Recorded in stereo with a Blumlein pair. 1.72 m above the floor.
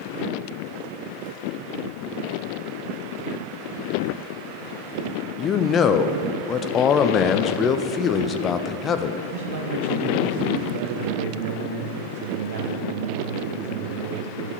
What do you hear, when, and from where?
5.4 s a man speaking: 25° left, 0.6 m
9.3 s a man speaking: 55° right, 0.8 m